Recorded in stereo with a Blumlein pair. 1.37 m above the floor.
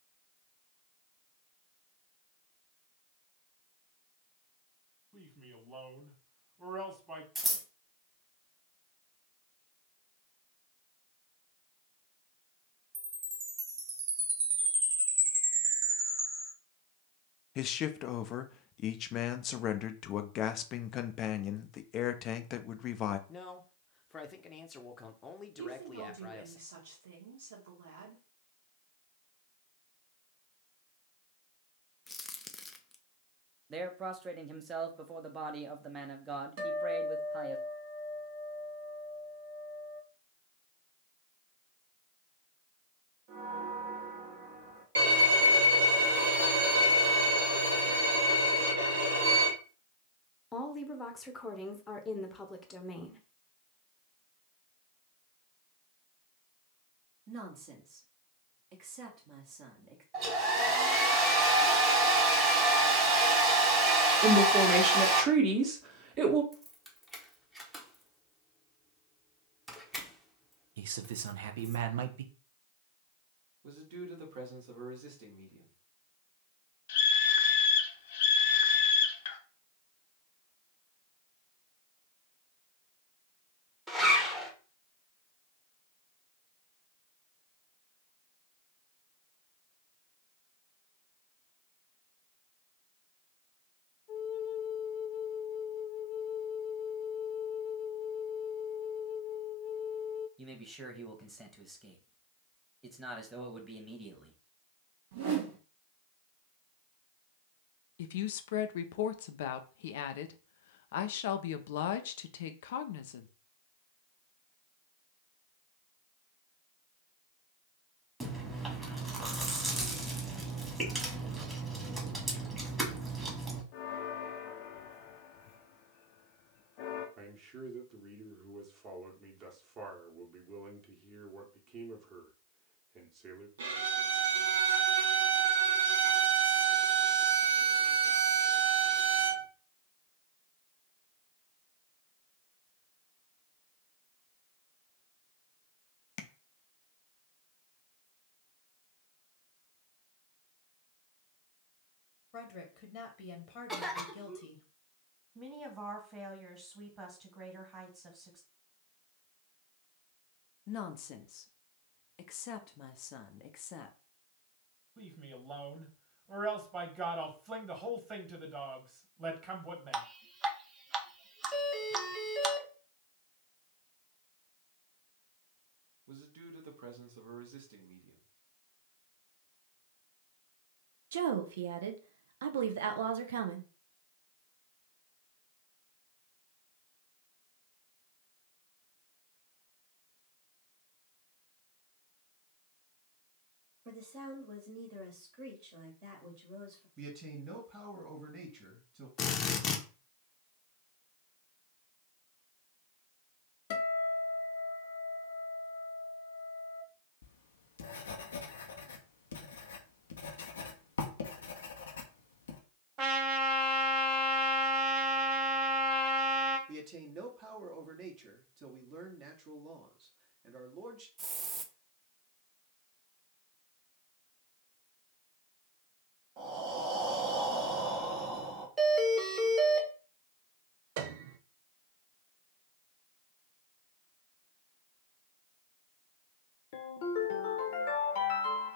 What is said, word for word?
Leave me alone, or else by... His shift over, each man surrendered to a gasping companion the air tank that would revive. No, for I think an answer will come only directly you after I have... such thing, said the lad. There, prostrating himself before the body of the man of God, he prayed with pious... All LibriVox recordings are in the public domain. Nonsense. Accept, my son. In the formation of treaties, it will... Case of this unhappy man might be... Was it due to the presence of a resisting medium? You may be sure he will consent to escape. It's not as though it would be immediately. If you spread reports about, he added, I shall be obliged to take cognizance. I'm sure that the reader who has followed me thus far will be willing to hear what became of her, and Sailor... Frederick could not be unpardonably guilty. Many of our failures sweep us to greater heights of success. Nonsense. Accept, my son, accept. Leave me alone, or else by God I'll fling the whole thing to the dogs, let come what may. Was it due to the presence of a resisting medium? Jove, he added, I believe the outlaws are coming. For the sound was neither a screech like that which rose from... We attain no power over nature till... We attain no power over nature till we learn natural laws, and our Lord...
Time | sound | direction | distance
5.1 | a man speaking | 15° right | 1.6 m
7.3 | scissors | 5° right | 1.4 m
12.9 | a chime | 35° right | 1.7 m
17.6 | a man speaking | 35° left | 0.6 m
23.3 | a man speaking | 20° left | 0.9 m
25.6 | a woman speaking | 60° right | 1.3 m
32.1 | a crack | 10° left | 0.6 m
33.7 | a man speaking | 25° right | 1.0 m
36.6 | a guitar | 50° right | 1.3 m
43.3 | a bell | 45° right | 1.3 m
45.0 | a violin | 70° right | 1.2 m
50.5 | a woman speaking | 15° left | 1.0 m
57.3 | a woman speaking | 40° right | 1.3 m
60.1 | a hair dryer | 40° right | 1.7 m
64.2 | a woman speaking | 35° right | 1.4 m
66.5 | keys jangling | 5° right | 1.0 m
70.8 | a man speaking | 60° right | 0.7 m
73.6 | a man speaking | 45° right | 1.4 m
76.9 | a scream | 55° left | 0.9 m
83.9 | a zipper | 10° right | 1.2 m
94.1 | a flute | 35° left | 0.5 m
100.4 | a man speaking | 5° right | 1.4 m
105.1 | a whoosh | 55° right | 1.0 m
108.0 | a woman speaking | 55° left | 0.5 m
118.2 | chewing | 10° right | 1.5 m
123.7 | a bell | 45° left | 0.8 m
127.2 | a man speaking | 30° right | 1.5 m
133.6 | a violin | 65° right | 0.9 m
146.2 | tapping | 45° left | 0.5 m
152.3 | a woman speaking | 40° left | 1.1 m
153.7 | a cough | 5° right | 1.2 m
155.3 | a woman speaking | 25° right | 1.9 m
160.7 | a woman speaking | 40° left | 0.7 m
165.0 | a man speaking | 25° right | 1.8 m
169.9 | dripping | 20° right | 0.6 m
171.5 | a doorbell | straight ahead | 1.4 m
176.1 | a man speaking | 55° right | 1.2 m
181.1 | a woman speaking | 60° right | 0.7 m
193.8 | a woman speaking | 45° right | 1.5 m
197.0 | a man speaking | 20° right | 1.8 m
199.2 | a drill | 30° left | 0.9 m
203.7 | a guitar | 55° left | 0.8 m
207.2 | writing | 65° left | 0.7 m
213.0 | a trumpet | 35° right | 1.7 m
216.7 | a man speaking | 35° right | 1.3 m
221.2 | a hiss | 20° right | 0.5 m
226.4 | breathing | 40° right | 1.3 m
228.8 | a doorbell | 10° right | 1.2 m
231.0 | a piano | 50° right | 0.5 m
236.7 | a ringtone | 50° left | 1.0 m